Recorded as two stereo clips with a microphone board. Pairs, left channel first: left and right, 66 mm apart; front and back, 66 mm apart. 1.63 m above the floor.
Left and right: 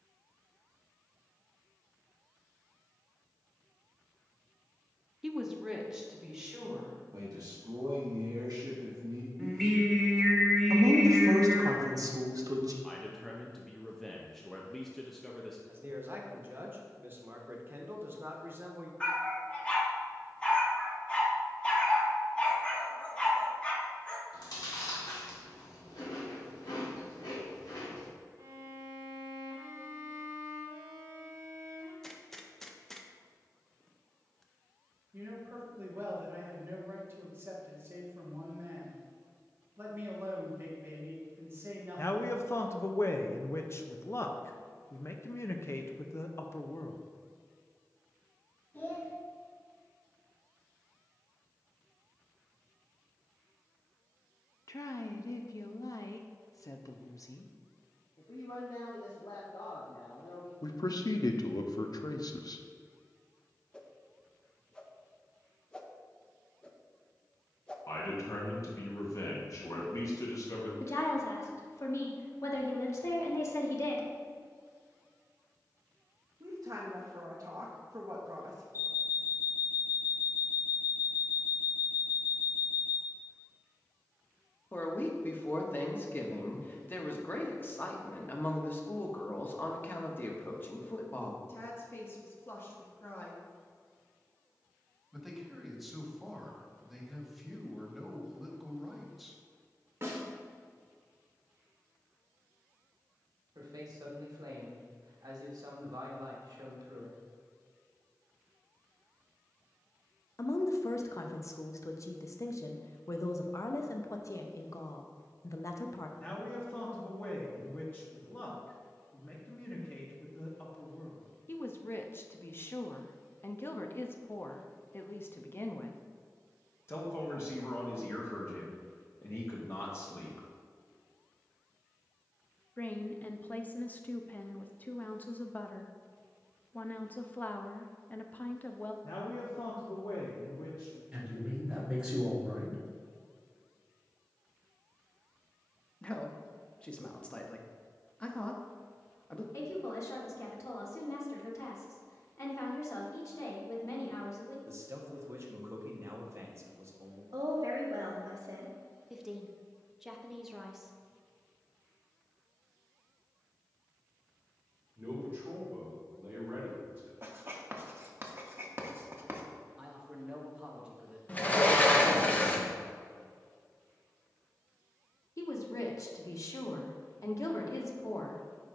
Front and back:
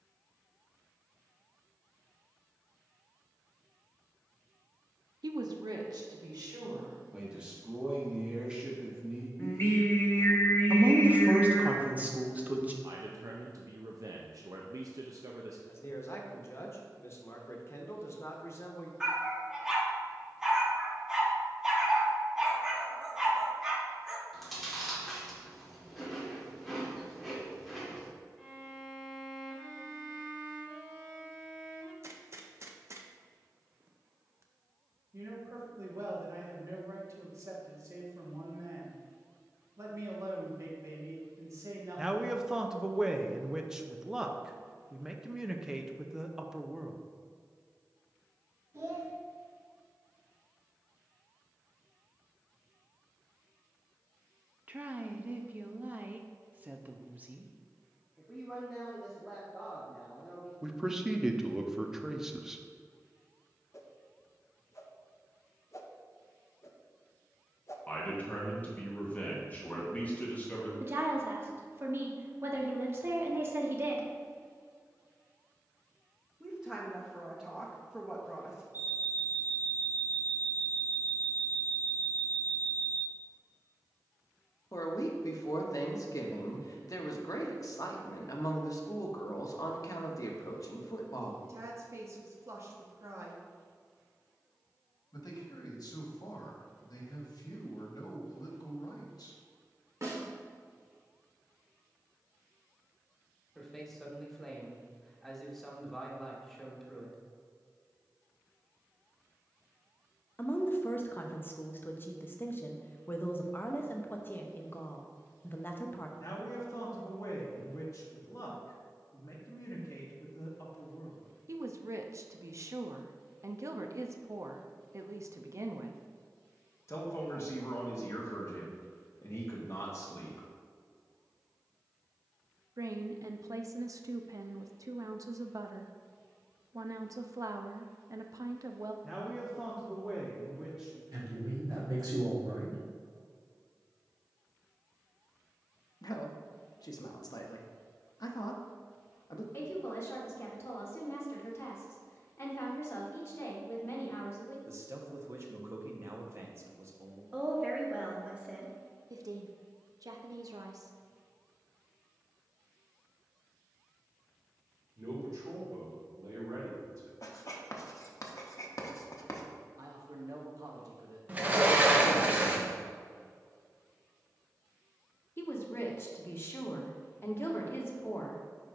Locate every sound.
5.2 s a woman speaking: 175° right, 0.5 m; by 7.0 s 170° right, 2.5 m
7.1 s a man speaking: 105° right, 1.0 m
9.4 s singing: 10° left, 1.7 m
10.7 s a woman speaking: 115° right, 0.9 m
12.8 s a man speaking: 175° left, 0.5 m
15.7 s a man speaking: 40° right, 1.0 m
19.0 s a dog barking: 125° left, 1.1 m
24.3 s chewing: 90° left, 1.7 m
28.4 s a violin: 100° right, 1.9 m
32.0 s a gunshot: 170° left, 0.6 m
35.1 s a man speaking: 140° right, 1.5 m
42.0 s a man speaking: 105° left, 0.6 m
48.7 s a child speaking: 145° left, 1.9 m
54.7 s a woman speaking: 120° left, 0.6 m
58.2 s a man speaking: 90° left, 1.0 m
60.6 s a man speaking: 100° left, 0.6 m
63.7 s a whoosh: 15° left, 0.6 m
67.9 s a man speaking: 65° left, 1.2 m
70.8 s a woman speaking: 130° left, 1.1 m
76.4 s a woman speaking: 95° right, 1.0 m
78.7 s an alarm clock: 125° left, 1.7 m
84.7 s a woman speaking: 30° left, 1.0 m
91.5 s a woman speaking: 140° left, 1.2 m
95.1 s a man speaking: straight ahead, 1.3 m
100.0 s a snare drum: 140° right, 1.6 m
103.5 s a man speaking: 85° right, 1.6 m
110.4 s a woman speaking: 55° left, 0.6 m
116.2 s a man speaking: 30° left, 1.4 m
121.5 s a woman speaking: 140° left, 0.5 m
126.9 s a man speaking: 45° left, 0.9 m
132.8 s a woman speaking: 150° left, 0.5 m
139.0 s a man speaking: 100° left, 0.8 m
141.1 s a man speaking: 165° right, 2.0 m
146.0 s a man speaking: 15° left, 0.8 m
149.5 s a woman speaking: 50° left, 1.5 m
154.7 s a man speaking: 135° right, 1.0 m
157.3 s a woman speaking: 105° right, 1.4 m
159.1 s a woman speaking: 175° right, 0.7 m
165.0 s a man speaking: 155° right, 2 m
167.2 s writing: 35° right, 0.8 m
169.8 s a man speaking: 160° right, 1.1 m
171.3 s a sliding door: 140° left, 0.7 m
175.4 s a woman speaking: 50° left, 1.0 m